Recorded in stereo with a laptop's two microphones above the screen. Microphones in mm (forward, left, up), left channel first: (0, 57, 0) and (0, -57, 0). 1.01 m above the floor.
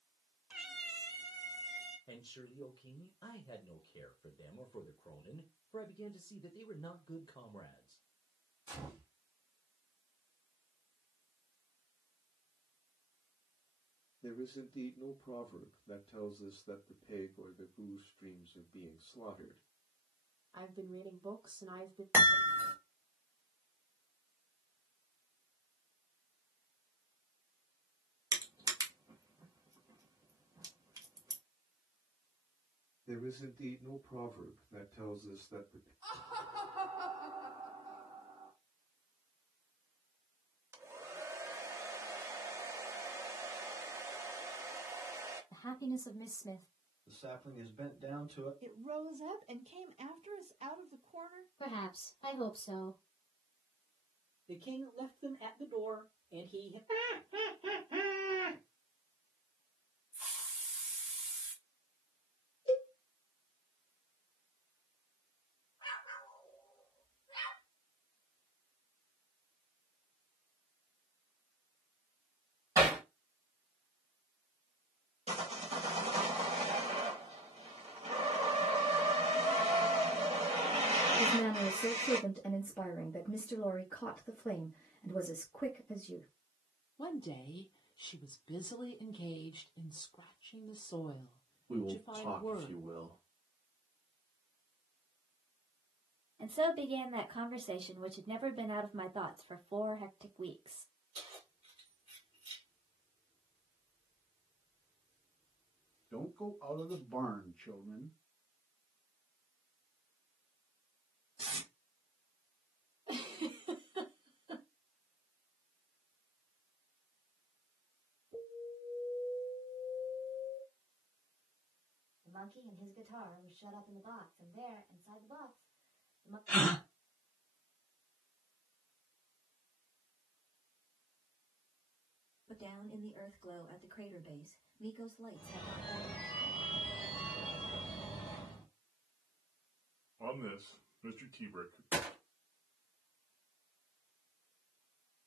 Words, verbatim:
And surely, O king, I had no care for them or for the Cronin, for I began to see that they were not good comrades. There is indeed no proverb that tells us that the pig or the goose dreams of being slaughtered. I've been reading books, and I've been... There is indeed no proverb that tells us that the... The happiness of Miss Smith. The sapling is bent down to it. It rose up and came after us out of the corner? Perhaps. I hope so. The king left them at the door, and he... His manner was so fervent and inspiring that Mister Lorry caught the flame and was as quick as youth. One day she was busily engaged in scratching the soil. We will to find talk, word. If you will. And so began that conversation which had never been out of my thoughts for four hectic weeks. Don't go out of the barn, children. The monkey and his guitar were shut up in the box, and there, inside the box, the monkey... But down in the earth glow at the crater base, Miko's lights had not gone. On this, Mister Tebrick...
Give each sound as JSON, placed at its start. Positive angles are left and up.
{"t": 0.5, "sound": "a cat meowing", "side_deg": -15, "distance_m": 0.8}
{"t": 2.1, "sound": "a man speaking", "side_deg": 40, "distance_m": 0.6}
{"t": 8.7, "sound": "a gunshot", "side_deg": -30, "distance_m": 2.5}
{"t": 14.2, "sound": "a man speaking", "side_deg": 50, "distance_m": 1.5}
{"t": 20.5, "sound": "a woman speaking", "side_deg": -40, "distance_m": 1.1}
{"t": 22.1, "sound": "a chime", "side_deg": -15, "distance_m": 0.9}
{"t": 28.3, "sound": "crushing", "side_deg": -30, "distance_m": 0.8}
{"t": 33.1, "sound": "a man speaking", "side_deg": -30, "distance_m": 2.5}
{"t": 36.0, "sound": "laughter", "side_deg": -40, "distance_m": 2.0}
{"t": 40.7, "sound": "a hair dryer", "side_deg": -25, "distance_m": 0.5}
{"t": 45.5, "sound": "a woman speaking", "side_deg": 30, "distance_m": 0.9}
{"t": 47.1, "sound": "a man speaking", "side_deg": -65, "distance_m": 2.5}
{"t": 48.6, "sound": "a woman speaking", "side_deg": -70, "distance_m": 0.6}
{"t": 51.6, "sound": "a woman speaking", "side_deg": 55, "distance_m": 1.0}
{"t": 54.5, "sound": "a man speaking", "side_deg": -50, "distance_m": 2.0}
{"t": 56.9, "sound": "laughter", "side_deg": -50, "distance_m": 1.3}
{"t": 60.1, "sound": "a hiss", "side_deg": -10, "distance_m": 1.3}
{"t": 62.7, "sound": "a cowbell", "side_deg": 55, "distance_m": 1.6}
{"t": 65.8, "sound": "an explosion", "side_deg": 40, "distance_m": 0.6}
{"t": 72.8, "sound": "hammering", "side_deg": -30, "distance_m": 2.5}
{"t": 75.3, "sound": "sawing", "side_deg": -70, "distance_m": 1.5}
{"t": 81.2, "sound": "a woman speaking", "side_deg": 15, "distance_m": 1.2}
{"t": 87.0, "sound": "a woman speaking", "side_deg": 40, "distance_m": 0.5}
{"t": 91.7, "sound": "a man speaking", "side_deg": -65, "distance_m": 1.9}
{"t": 96.4, "sound": "a woman speaking", "side_deg": -55, "distance_m": 0.8}
{"t": 101.2, "sound": "keys jangling", "side_deg": -60, "distance_m": 1.9}
{"t": 106.1, "sound": "a man speaking", "side_deg": 5, "distance_m": 1.0}
{"t": 111.4, "sound": "tape being pulled", "side_deg": -60, "distance_m": 2.5}
{"t": 113.1, "sound": "a giggle", "side_deg": -45, "distance_m": 0.7}
{"t": 118.3, "sound": "an alarm", "side_deg": -55, "distance_m": 3.0}
{"t": 122.2, "sound": "a woman speaking", "side_deg": -65, "distance_m": 2.0}
{"t": 126.5, "sound": "a gasp", "side_deg": 20, "distance_m": 2.0}
{"t": 132.5, "sound": "a woman speaking", "side_deg": 55, "distance_m": 2.0}
{"t": 135.3, "sound": "a phone ringing", "side_deg": 50, "distance_m": 1.7}
{"t": 140.2, "sound": "a man speaking", "side_deg": -30, "distance_m": 1.2}
{"t": 141.9, "sound": "a gunshot", "side_deg": -20, "distance_m": 1.0}